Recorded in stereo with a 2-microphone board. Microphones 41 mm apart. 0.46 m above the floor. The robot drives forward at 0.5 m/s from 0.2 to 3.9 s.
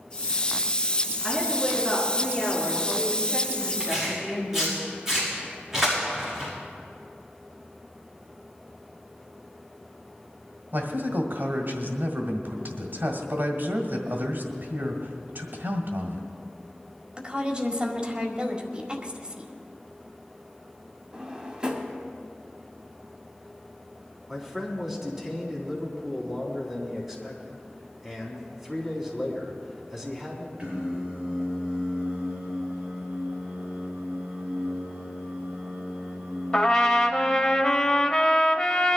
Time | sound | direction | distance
1.2 | a woman speaking | 10° right (ahead or behind) | 6.5 m
3.8 | tearing paper | 10° right (ahead or behind) | 6.5 m
10.7 | a man speaking | 60° right (ahead or behind) | 1.8 m
17.2 | a woman speaking | 25° right (ahead or behind) | 1.9 m
21.1 | a drawer | 20° right (ahead or behind) | 1.6 m
24.3 | a man speaking | 5° right (ahead or behind) | 3.5 m
30.6 | singing | 25° right (ahead or behind) | 5.5 m
36.5 | a trumpet | 20° left (ahead or behind) | 1.0 m